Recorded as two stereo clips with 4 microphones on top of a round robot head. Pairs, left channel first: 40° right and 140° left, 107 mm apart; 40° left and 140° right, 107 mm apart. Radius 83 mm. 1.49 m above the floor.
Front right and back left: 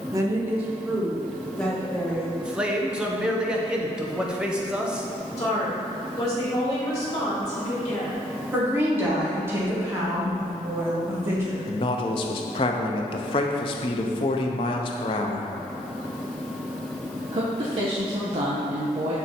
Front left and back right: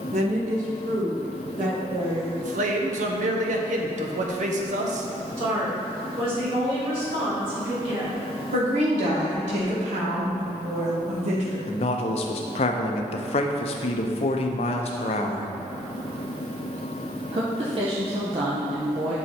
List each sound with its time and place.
0.1 s a woman speaking: 165° right, 1.0 m; by 2.3 s 120° right, 2 m
2.4 s a man speaking: 140° right, 0.8 m
5.4 s a woman speaking: 100° right, 2 m
8.5 s a woman speaking: 150° right, 1.9 m
11.7 s a man speaking: 5° left, 0.6 m
17.3 s a woman speaking: straight behind, 0.8 m